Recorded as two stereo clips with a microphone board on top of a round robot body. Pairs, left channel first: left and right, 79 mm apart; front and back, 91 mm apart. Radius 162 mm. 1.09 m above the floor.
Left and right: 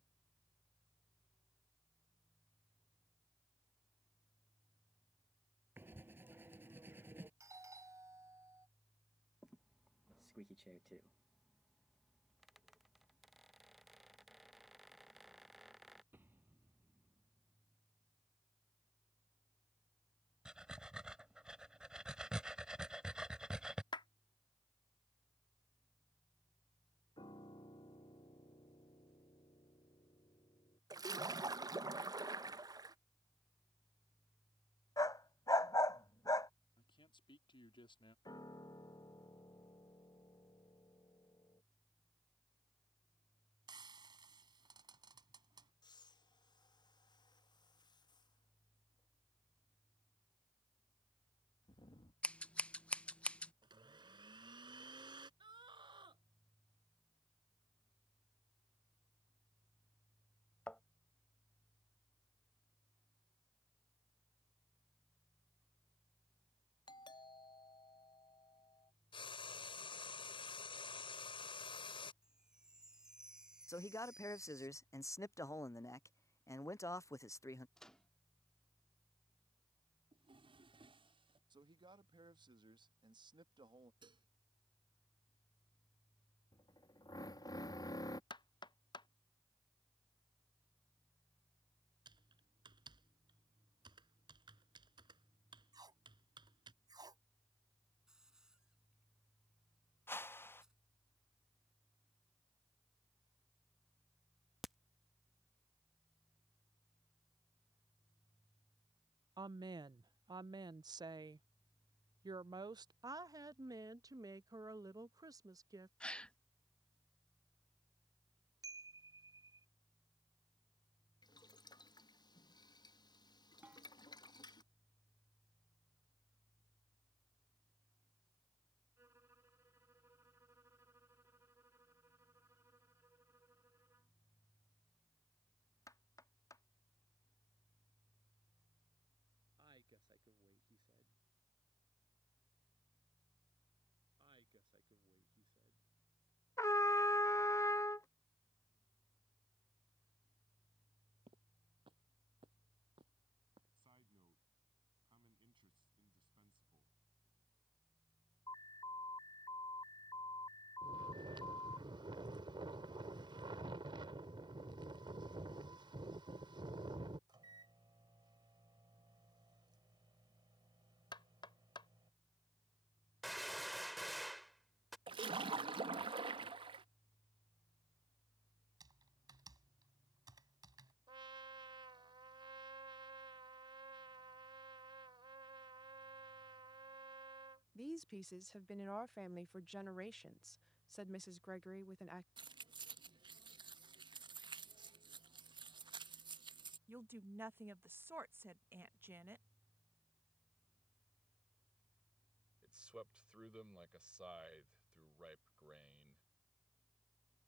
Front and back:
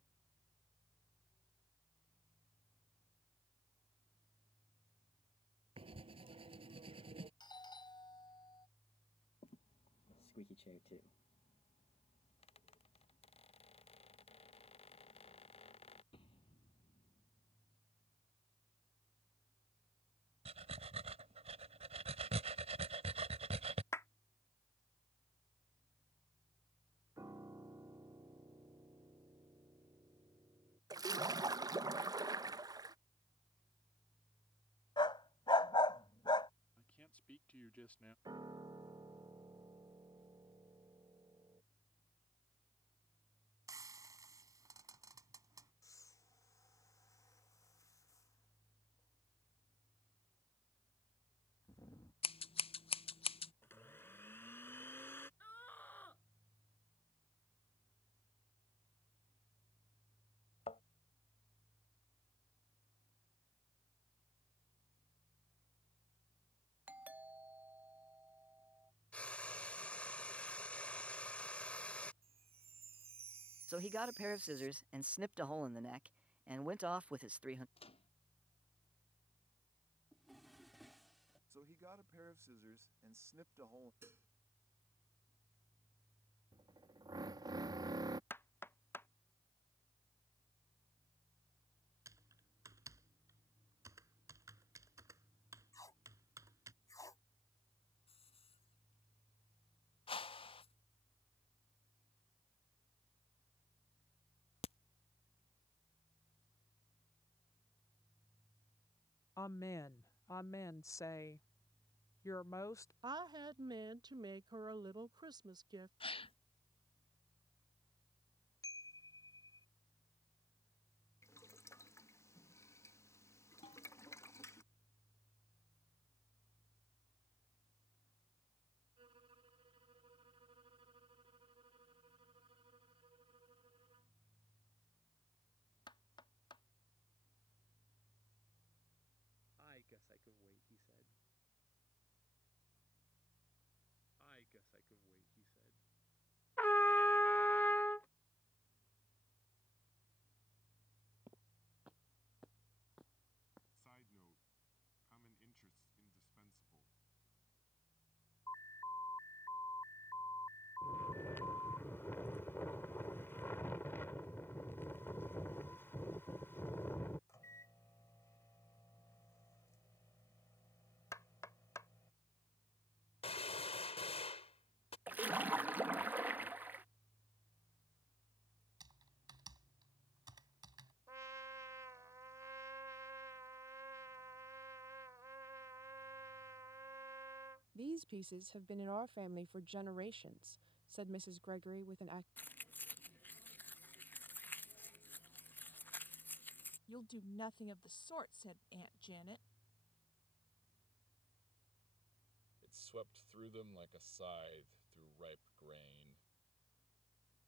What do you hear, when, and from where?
5.8 s writing: 160° right
7.4 s a doorbell: 40° right
9.4 s a squeak: 5° right
16.1 s an explosion: 25° right
20.4 s breathing: 175° right
23.9 s a clap: 65° left
27.2 s a piano: 120° left
30.9 s a splash: 130° right
35.0 s a dog barking: 40° left
36.8 s a man speaking: 75° left
38.2 s a piano: 130° left
43.7 s frying: 125° right
45.8 s breathing: 60° left
52.2 s scissors: 15° left
53.6 s a blender: 65° right
55.4 s a scream: 70° right
60.7 s a thud: 10° left
66.9 s a doorbell: 110° left
69.1 s frying: 80° left
72.2 s a chime: 175° right
73.7 s a man speaking: 110° left
77.8 s a microwave: 5° left
80.1 s a drawer: 90° right
81.5 s a man speaking: 115° right
84.0 s dishes clattering: 115° right
86.5 s a drill: 130° left
88.3 s knocking: 65° left
92.0 s typing on a keyboard: 120° right
95.7 s tape being pulled: 55° right
98.1 s a hiss: 10° right
100.1 s a whoosh: 25° left
104.6 s a crack: 5° right
109.4 s a woman speaking: 55° right
113.0 s a woman speaking: 135° right
116.0 s a gasp: 10° left
118.6 s a chime: 50° right
121.2 s boiling: 60° left
123.6 s a snare drum: 20° right
129.0 s a violin: 155° right
135.9 s knocking: 40° left
139.6 s a woman speaking: 125° right
144.2 s a woman speaking: 75° right
146.6 s a trumpet: 60° left
151.3 s footsteps: 115° right; by 153.7 s 75° right
153.8 s a man speaking: 85° right
158.5 s an alarm: 55° left
160.8 s snoring: 70° right
167.3 s a microwave: 60° right
171.1 s knocking: 60° left
173.2 s a gunshot: straight ahead
175.1 s a splash: 105° right
178.8 s typing on a keyboard: 135° right
181.1 s a trumpet: 120° right
187.8 s a woman speaking: 175° left
192.4 s keys jangling: 70° right
196.9 s a woman speaking: 30° right
202.6 s a man speaking: 170° right